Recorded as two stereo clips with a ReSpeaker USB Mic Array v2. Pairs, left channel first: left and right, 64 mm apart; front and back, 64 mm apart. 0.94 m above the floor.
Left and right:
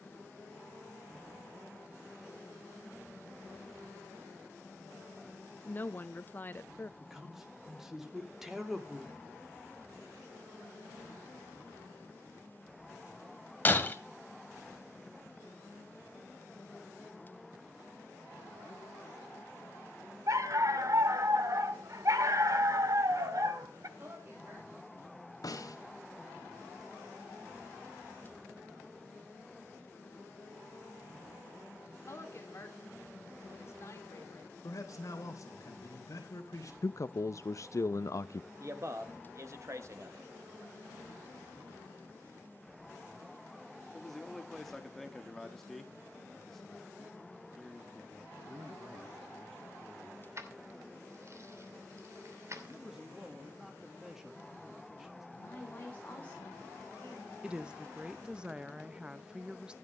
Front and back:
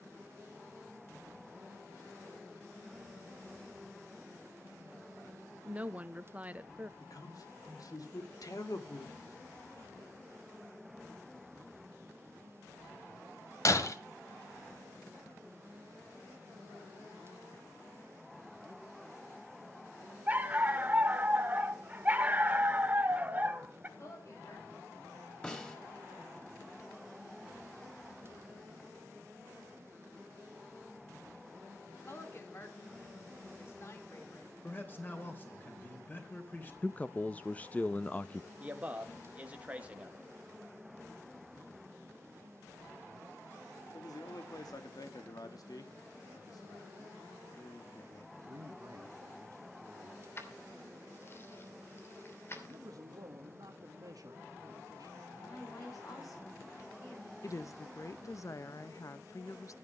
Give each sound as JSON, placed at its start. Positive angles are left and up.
{"t": 5.7, "sound": "a woman speaking", "azimuth_deg": 130, "distance_m": 0.9}
{"t": 7.0, "sound": "a man speaking", "azimuth_deg": -5, "distance_m": 2.5}
{"t": 13.7, "sound": "breaking glass", "azimuth_deg": 30, "distance_m": 1.9}
{"t": 20.3, "sound": "a dog barking", "azimuth_deg": -115, "distance_m": 1.3}
{"t": 24.0, "sound": "a woman speaking", "azimuth_deg": -35, "distance_m": 5.5}
{"t": 25.4, "sound": "a snare drum", "azimuth_deg": 75, "distance_m": 3.5}
{"t": 32.0, "sound": "a woman speaking", "azimuth_deg": 50, "distance_m": 3.5}
{"t": 34.6, "sound": "a man speaking", "azimuth_deg": 60, "distance_m": 3.5}
{"t": 36.8, "sound": "a man speaking", "azimuth_deg": 65, "distance_m": 0.5}
{"t": 38.6, "sound": "a man speaking", "azimuth_deg": -115, "distance_m": 1.8}
{"t": 43.9, "sound": "a man speaking", "azimuth_deg": 5, "distance_m": 1.5}
{"t": 48.4, "sound": "a man speaking", "azimuth_deg": -155, "distance_m": 2.0}
{"t": 50.4, "sound": "keys jangling", "azimuth_deg": -50, "distance_m": 2.5}
{"t": 52.7, "sound": "a man speaking", "azimuth_deg": -170, "distance_m": 1.3}
{"t": 55.4, "sound": "a woman speaking", "azimuth_deg": 25, "distance_m": 9.5}
{"t": 57.4, "sound": "a woman speaking", "azimuth_deg": -15, "distance_m": 0.6}